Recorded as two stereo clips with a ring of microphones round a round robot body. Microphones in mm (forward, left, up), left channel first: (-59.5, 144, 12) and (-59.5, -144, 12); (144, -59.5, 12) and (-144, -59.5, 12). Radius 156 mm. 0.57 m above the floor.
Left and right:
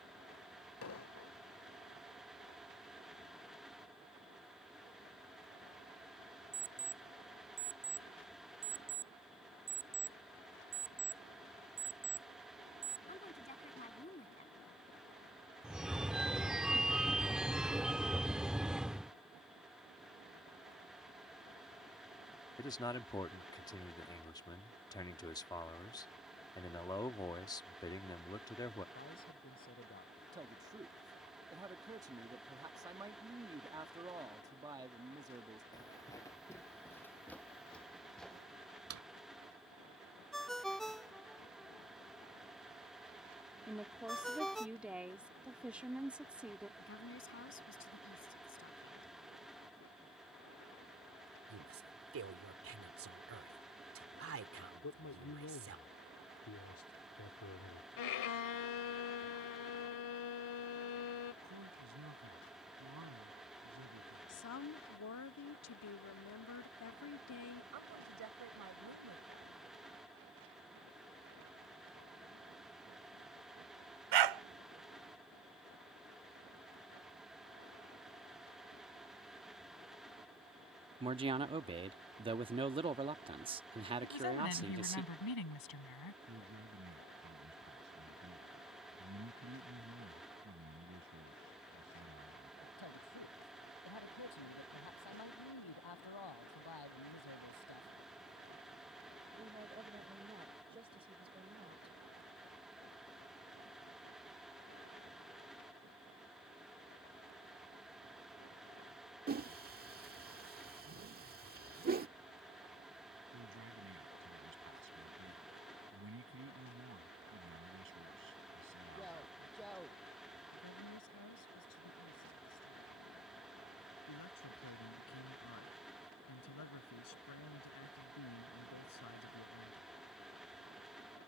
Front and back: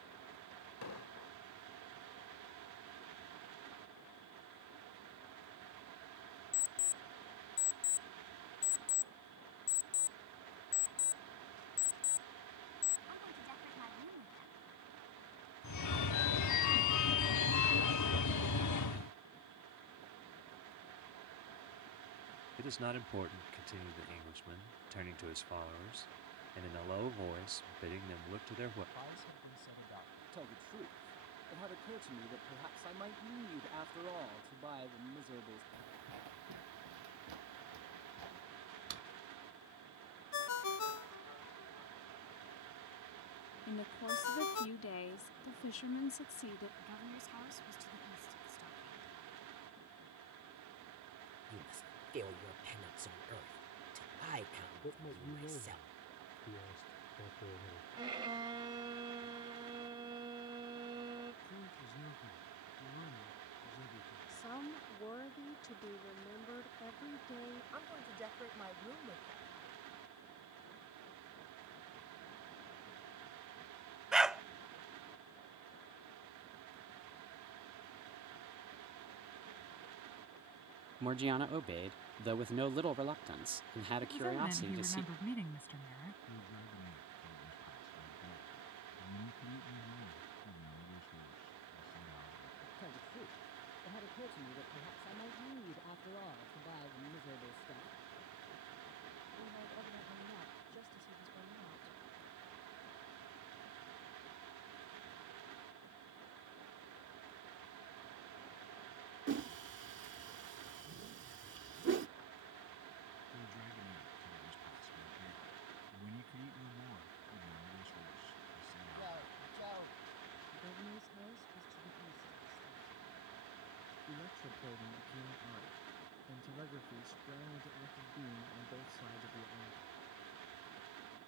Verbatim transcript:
It is not important, continued the Englishman, turning to his followers, and in a low voice, bidding them look to their weapons. Tell the truth. It had occurred to me that perhaps I might need, after all, to buy the miserable... In the course of a few days, the fishermen succeeded. The governor's house was to the east of the stockade. You must fulfill your penance on earth till I come with you myself. He asked after a minute. Some worthy to be remembered every day. I'm going to decorate my room with them. Morgiana obeyed, though with no little reluctance, and had a curiosity to see... meeting, Mister Merrick. And telegraphy sprang into active being on both sides of the Atlantic.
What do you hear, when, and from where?
0.8 s an explosion: 40° left
6.5 s an alarm clock: 10° right
13.1 s a woman speaking: 155° left
15.6 s a phone ringing: 5° right
22.6 s a man speaking: 155° left
28.9 s a man speaking: 25° left
30.3 s a man speaking: 140° right
35.7 s footsteps: 165° left; by 38.5 s straight behind
38.9 s a drawer: 130° right
40.3 s a ringtone: straight ahead
43.7 s a woman speaking: 5° right
46.8 s a woman speaking: 135° left
51.5 s a woman speaking: 120° right
54.8 s a man speaking: 60° left
58.0 s a violin: 105° left
61.4 s a man speaking: 50° right
64.3 s a woman speaking: 75° left
67.7 s a woman speaking: 95° right
74.1 s a dog barking: 90° right
81.0 s a man speaking: 135° right
84.0 s a woman speaking: 85° left
86.3 s a man speaking: 30° right
92.8 s a man speaking: 75° left
99.3 s a woman speaking: 160° right
109.3 s a whoosh: 140° right
113.3 s a man speaking: 135° right
119.0 s a man speaking: straight ahead
120.5 s a woman speaking: 100° left
124.1 s a man speaking: 100° left